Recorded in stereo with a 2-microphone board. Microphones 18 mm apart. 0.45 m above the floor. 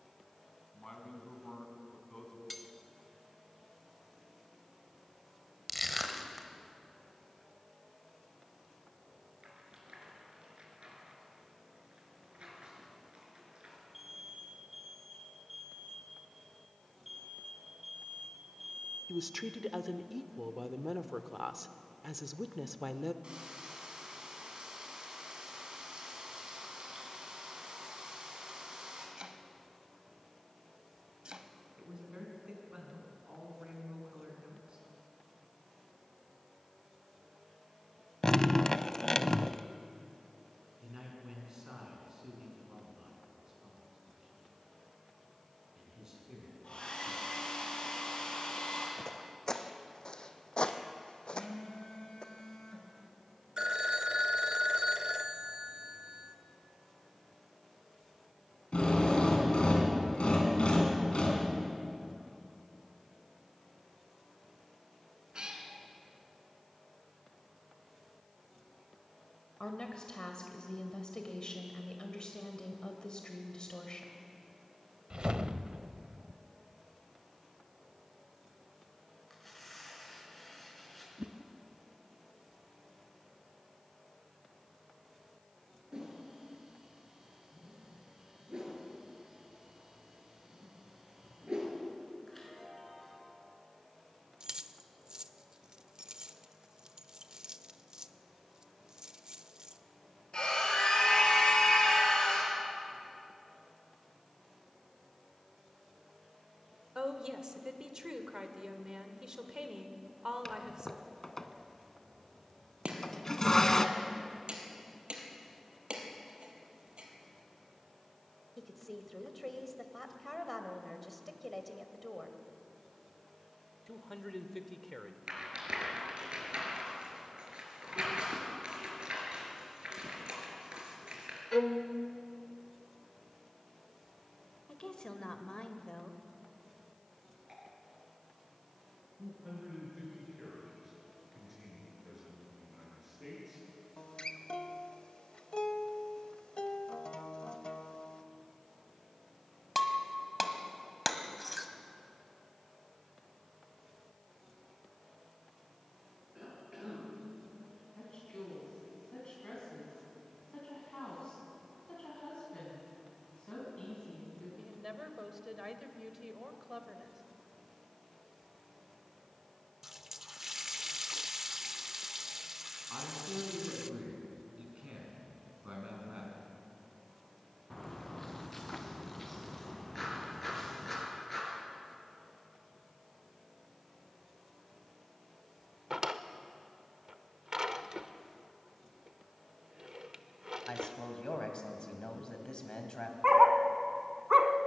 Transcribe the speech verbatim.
He was treated as an equal by the men of her class, as is witnessed by Lev. It was a very thick bundle, all rainbow-colored notes. The night wind sighed, soothing the lullaby of his father's touch, and his spirit. Our next task is the investigation and the understanding of this dream distortion. Oh, yes, if it be true, cried the young man, he shall pay me all I have suffered. He could see through the trees the fat caravan owner gesticulating at the door. Two hundred and fifty carriage. I guess he'll not mind, though. two hundred fifty carriages containing the President of the United States. Such jewels, such dresses, such a house, such a husband. So easy and good. He had never boasted either beauty or cleverness. I fully agree. It can, by mathematics. I suppose Your Excellency knows that this man trapped...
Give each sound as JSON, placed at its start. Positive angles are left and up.
{"t": 0.7, "sound": "a man speaking", "side_deg": 30, "distance_m": 3.5}
{"t": 2.5, "sound": "cutlery clinking", "side_deg": 0, "distance_m": 1.1}
{"t": 5.7, "sound": "crushing", "side_deg": -5, "distance_m": 1.6}
{"t": 9.4, "sound": "a rattle", "side_deg": -70, "distance_m": 5.0}
{"t": 13.9, "sound": "an alarm", "side_deg": -10, "distance_m": 9.0}
{"t": 19.1, "sound": "a woman speaking", "side_deg": -10, "distance_m": 0.9}
{"t": 23.2, "sound": "frying", "side_deg": -70, "distance_m": 4.5}
{"t": 29.2, "sound": "chopping", "side_deg": -55, "distance_m": 1.3}
{"t": 31.8, "sound": "a woman speaking", "side_deg": -55, "distance_m": 4.5}
{"t": 38.2, "sound": "dripping", "side_deg": 35, "distance_m": 0.5}
{"t": 40.8, "sound": "a man speaking", "side_deg": -35, "distance_m": 6.0}
{"t": 46.6, "sound": "a hair dryer", "side_deg": 80, "distance_m": 5.5}
{"t": 49.0, "sound": "footsteps", "side_deg": 20, "distance_m": 1.9}
{"t": 51.2, "sound": "a phone buzzing", "side_deg": 65, "distance_m": 3.0}
{"t": 53.6, "sound": "a phone ringing", "side_deg": -50, "distance_m": 1.0}
{"t": 58.7, "sound": "a drill", "side_deg": 75, "distance_m": 4.0}
{"t": 65.3, "sound": "a cat meowing", "side_deg": -55, "distance_m": 2.5}
{"t": 69.6, "sound": "a woman speaking", "side_deg": 50, "distance_m": 1.7}
{"t": 75.1, "sound": "a whoosh", "side_deg": -65, "distance_m": 0.7}
{"t": 79.3, "sound": "tearing paper", "side_deg": 10, "distance_m": 5.5}
{"t": 81.2, "sound": "a whoosh", "side_deg": -70, "distance_m": 1.3}
{"t": 85.9, "sound": "a whoosh", "side_deg": -45, "distance_m": 5.5}
{"t": 92.3, "sound": "a chime", "side_deg": 15, "distance_m": 6.5}
{"t": 94.4, "sound": "keys jangling", "side_deg": -45, "distance_m": 0.6}
{"t": 100.3, "sound": "a scream", "side_deg": 55, "distance_m": 9.0}
{"t": 107.0, "sound": "a woman speaking", "side_deg": -40, "distance_m": 1.6}
{"t": 110.5, "sound": "a toilet flushing", "side_deg": 30, "distance_m": 1.2}
{"t": 112.8, "sound": "chopping", "side_deg": -80, "distance_m": 3.0}
{"t": 118.6, "sound": "a woman speaking", "side_deg": 5, "distance_m": 1.8}
{"t": 123.9, "sound": "a man speaking", "side_deg": 15, "distance_m": 1.3}
{"t": 125.3, "sound": "a rattle", "side_deg": -65, "distance_m": 4.5}
{"t": 131.5, "sound": "a violin", "side_deg": 25, "distance_m": 1.2}
{"t": 134.7, "sound": "a woman speaking", "side_deg": 50, "distance_m": 1.6}
{"t": 137.5, "sound": "a pop", "side_deg": -35, "distance_m": 8.5}
{"t": 139.2, "sound": "a man speaking", "side_deg": -10, "distance_m": 7.5}
{"t": 144.0, "sound": "a guitar", "side_deg": 65, "distance_m": 0.7}
{"t": 149.8, "sound": "breaking glass", "side_deg": 0, "distance_m": 1.5}
{"t": 156.3, "sound": "a cough", "side_deg": -20, "distance_m": 7.5}
{"t": 158.0, "sound": "a woman speaking", "side_deg": 60, "distance_m": 4.0}
{"t": 164.6, "sound": "a woman speaking", "side_deg": -25, "distance_m": 1.7}
{"t": 169.8, "sound": "a running tap", "side_deg": -25, "distance_m": 0.5}
{"t": 172.9, "sound": "a man speaking", "side_deg": -75, "distance_m": 5.5}
{"t": 177.7, "sound": "footsteps", "side_deg": 20, "distance_m": 2.0}
{"t": 179.9, "sound": "a clap", "side_deg": 10, "distance_m": 7.0}
{"t": 185.9, "sound": "a drawer", "side_deg": -35, "distance_m": 0.8}
{"t": 190.7, "sound": "a man speaking", "side_deg": 50, "distance_m": 2.5}
{"t": 193.2, "sound": "a dog barking", "side_deg": -50, "distance_m": 1.4}